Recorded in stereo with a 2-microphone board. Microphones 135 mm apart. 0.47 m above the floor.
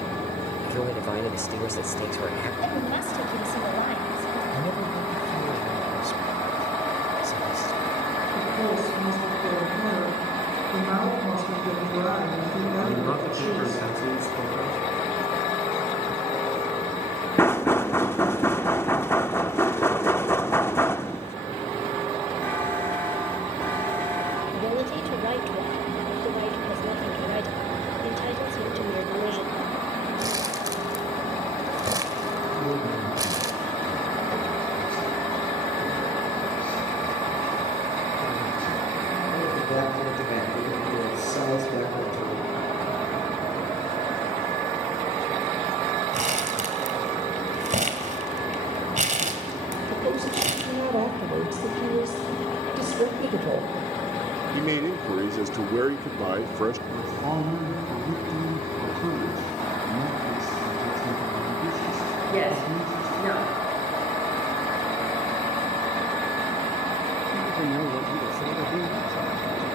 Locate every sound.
0.6 s a man speaking: 20° left (ahead or behind), 1.3 m
2.6 s a woman speaking: 65° left (ahead or behind), 2 m
4.5 s a man speaking: 55° left (ahead or behind), 1.7 m
8.3 s a woman speaking: 25° right (ahead or behind), 7.5 m
12.8 s a man speaking: 20° left (ahead or behind), 4.5 m
17.4 s knocking: 20° left (ahead or behind), 0.5 m
22.4 s a buzzer: 15° left (ahead or behind), 3.5 m
24.5 s a woman speaking: 55° right (ahead or behind), 1.7 m
30.2 s crumpling: 30° right (ahead or behind), 1.9 m
32.5 s a man speaking: 10° left (ahead or behind), 2.5 m
39.3 s a man speaking: 65° left (ahead or behind), 8.5 m
46.1 s crumpling: 70° right (ahead or behind), 2.5 m
49.9 s a woman speaking: 50° right (ahead or behind), 2 m
54.5 s a man speaking: 25° right (ahead or behind), 0.7 m
56.9 s a man speaking: 25° right (ahead or behind), 3 m
62.3 s a man speaking: 15° left (ahead or behind), 8 m
67.3 s a man speaking: 25° right (ahead or behind), 0.7 m